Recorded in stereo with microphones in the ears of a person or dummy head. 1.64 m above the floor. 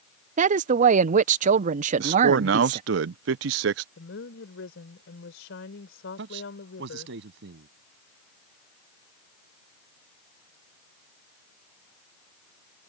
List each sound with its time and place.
0.4 s a woman speaking: 40° right (ahead or behind)
2.0 s a man speaking: 70° right (ahead or behind)
4.0 s a woman speaking: 85° left
6.2 s a man speaking: 75° right (ahead or behind)